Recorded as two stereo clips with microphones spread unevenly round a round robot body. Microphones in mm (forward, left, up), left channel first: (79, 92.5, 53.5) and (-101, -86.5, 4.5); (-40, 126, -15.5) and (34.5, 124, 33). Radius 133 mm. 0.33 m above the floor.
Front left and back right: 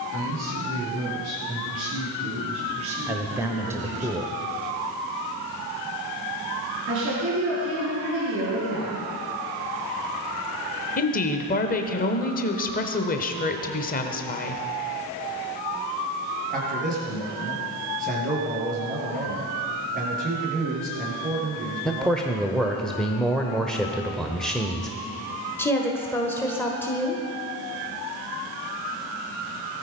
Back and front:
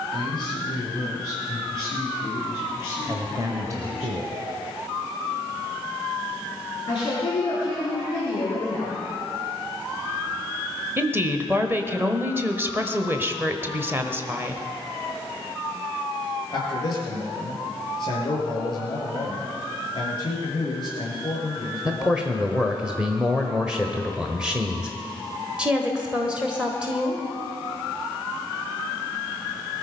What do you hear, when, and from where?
0.1 s a man speaking: 175° right, 6 m; by 4.1 s 165° right, 8 m
3.1 s a man speaking: 90° right, 1.1 m
6.9 s a woman speaking: 170° right, 6 m
11.0 s a woman speaking: 95° left, 1.3 m
16.5 s a man speaking: 165° left, 6 m
21.9 s a man speaking: 155° left, 1.1 m
25.6 s a woman speaking: 140° left, 1.6 m